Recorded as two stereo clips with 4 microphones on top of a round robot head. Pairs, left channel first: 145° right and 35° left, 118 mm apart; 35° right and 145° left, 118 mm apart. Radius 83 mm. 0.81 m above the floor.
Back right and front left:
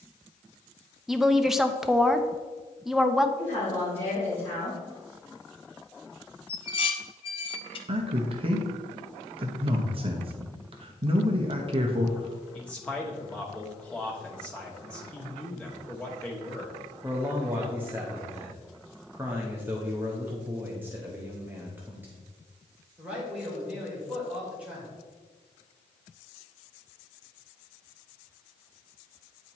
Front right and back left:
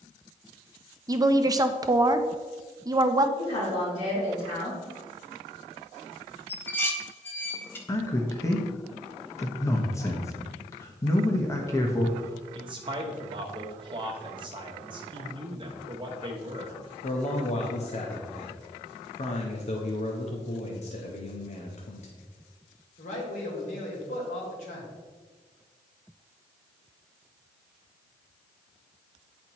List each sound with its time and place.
1.1 s a woman speaking: 120° left, 0.5 m
3.4 s a woman speaking: 80° right, 3 m
6.5 s dishes clattering: 105° right, 0.9 m
7.9 s a man speaking: 25° left, 0.9 m
12.6 s a man speaking: 135° left, 1.1 m
17.0 s a man speaking: 40° right, 0.9 m
23.0 s a man speaking: 45° right, 2.5 m